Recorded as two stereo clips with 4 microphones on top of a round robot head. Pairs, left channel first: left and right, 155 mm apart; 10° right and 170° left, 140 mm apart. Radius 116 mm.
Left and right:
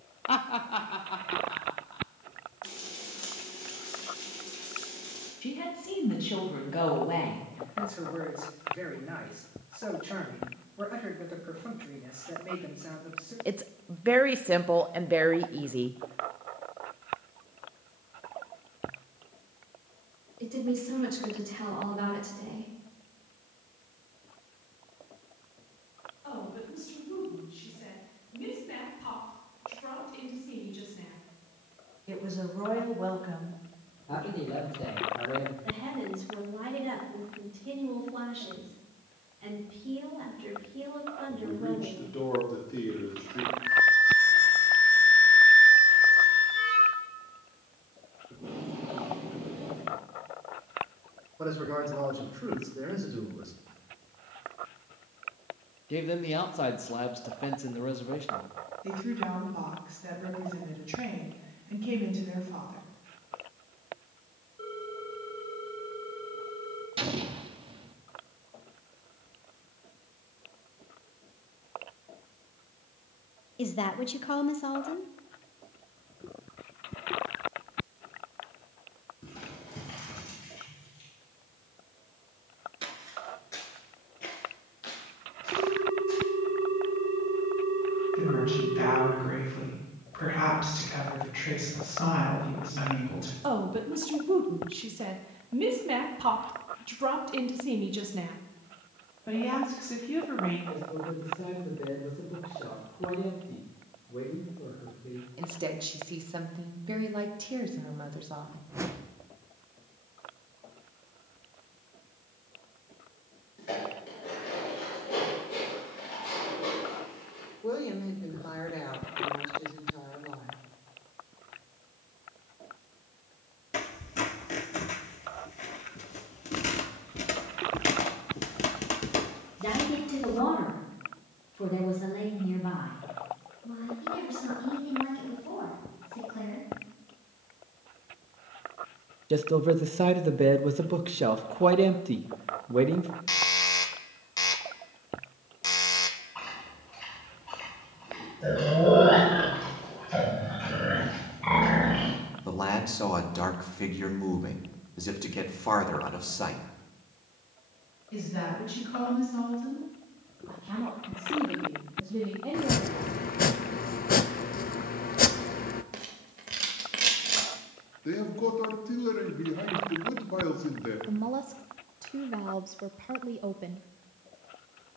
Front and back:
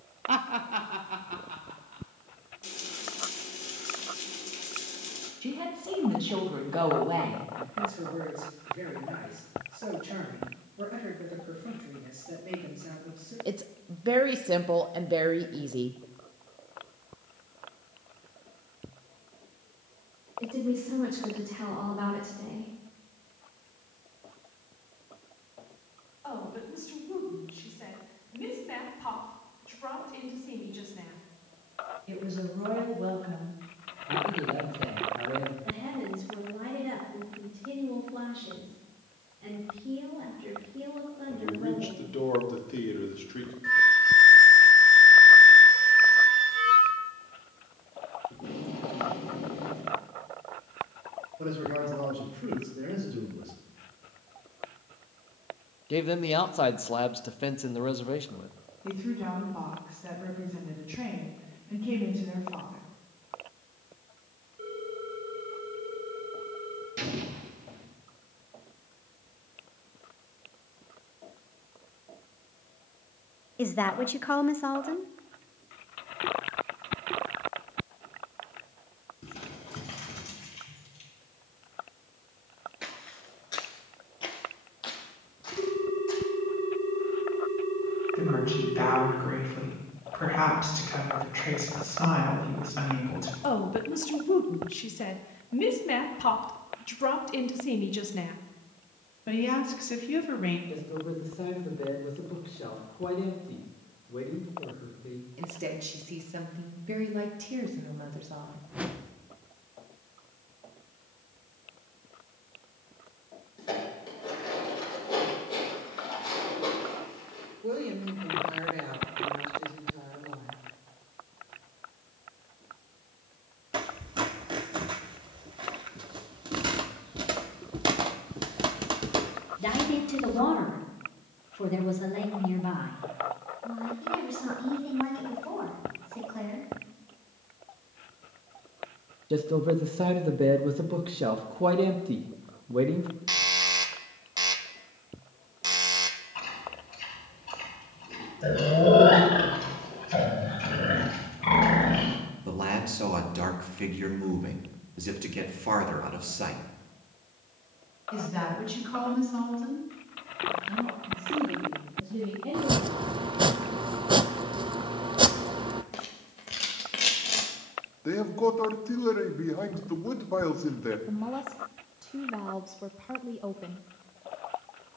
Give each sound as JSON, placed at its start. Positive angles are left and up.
{"t": 0.3, "sound": "laughter", "azimuth_deg": 135, "distance_m": 0.9}
{"t": 2.6, "sound": "frying", "azimuth_deg": 25, "distance_m": 2.5}
{"t": 5.4, "sound": "a woman speaking", "azimuth_deg": 115, "distance_m": 2.0}
{"t": 7.8, "sound": "a man speaking", "azimuth_deg": -170, "distance_m": 2.5}
{"t": 13.4, "sound": "a woman speaking", "azimuth_deg": -165, "distance_m": 0.5}
{"t": 20.4, "sound": "a woman speaking", "azimuth_deg": -115, "distance_m": 5.0}
{"t": 26.2, "sound": "a woman speaking", "azimuth_deg": 65, "distance_m": 6.5}
{"t": 32.1, "sound": "a woman speaking", "azimuth_deg": -160, "distance_m": 6.5}
{"t": 34.1, "sound": "a man speaking", "azimuth_deg": 150, "distance_m": 4.0}
{"t": 35.6, "sound": "a woman speaking", "azimuth_deg": -135, "distance_m": 5.5}
{"t": 41.3, "sound": "a man speaking", "azimuth_deg": 20, "distance_m": 2.5}
{"t": 43.6, "sound": "a flute", "azimuth_deg": 85, "distance_m": 3.0}
{"t": 48.3, "sound": "tape being pulled", "azimuth_deg": -15, "distance_m": 3.0}
{"t": 51.4, "sound": "a man speaking", "azimuth_deg": -155, "distance_m": 4.5}
{"t": 55.9, "sound": "a man speaking", "azimuth_deg": 40, "distance_m": 0.8}
{"t": 58.8, "sound": "a woman speaking", "azimuth_deg": -110, "distance_m": 7.0}
{"t": 64.6, "sound": "a ringtone", "azimuth_deg": 145, "distance_m": 5.5}
{"t": 67.0, "sound": "an explosion", "azimuth_deg": -145, "distance_m": 0.9}
{"t": 73.6, "sound": "a woman speaking", "azimuth_deg": 65, "distance_m": 0.6}
{"t": 79.2, "sound": "crumpling", "azimuth_deg": 30, "distance_m": 4.5}
{"t": 82.8, "sound": "footsteps", "azimuth_deg": -105, "distance_m": 1.0}
{"t": 85.6, "sound": "a ringtone", "azimuth_deg": -80, "distance_m": 3.0}
{"t": 88.2, "sound": "a woman speaking", "azimuth_deg": 60, "distance_m": 8.5}
{"t": 93.4, "sound": "a woman speaking", "azimuth_deg": -35, "distance_m": 1.4}
{"t": 99.3, "sound": "a woman speaking", "azimuth_deg": 15, "distance_m": 1.7}
{"t": 100.7, "sound": "a man speaking", "azimuth_deg": 35, "distance_m": 2.5}
{"t": 105.4, "sound": "a woman speaking", "azimuth_deg": -150, "distance_m": 1.9}
{"t": 108.7, "sound": "a whoosh", "azimuth_deg": -130, "distance_m": 0.9}
{"t": 113.6, "sound": "dishes clattering", "azimuth_deg": 50, "distance_m": 8.5}
{"t": 117.6, "sound": "a woman speaking", "azimuth_deg": 155, "distance_m": 3.0}
{"t": 123.7, "sound": "a squeak", "azimuth_deg": 120, "distance_m": 0.6}
{"t": 129.6, "sound": "a woman speaking", "azimuth_deg": 30, "distance_m": 2.0}
{"t": 133.6, "sound": "a woman speaking", "azimuth_deg": 75, "distance_m": 7.5}
{"t": 139.3, "sound": "a man speaking", "azimuth_deg": -135, "distance_m": 0.8}
{"t": 143.3, "sound": "a doorbell", "azimuth_deg": 135, "distance_m": 0.9}
{"t": 146.3, "sound": "chewing", "azimuth_deg": 10, "distance_m": 5.5}
{"t": 152.4, "sound": "a man speaking", "azimuth_deg": 155, "distance_m": 1.6}
{"t": 158.1, "sound": "a woman speaking", "azimuth_deg": 75, "distance_m": 7.5}
{"t": 160.5, "sound": "a woman speaking", "azimuth_deg": -155, "distance_m": 2.5}
{"t": 162.5, "sound": "chopping", "azimuth_deg": 115, "distance_m": 0.5}
{"t": 165.9, "sound": "a rattle", "azimuth_deg": -60, "distance_m": 0.8}
{"t": 168.1, "sound": "a man speaking", "azimuth_deg": 60, "distance_m": 1.3}
{"t": 171.1, "sound": "a woman speaking", "azimuth_deg": -105, "distance_m": 0.5}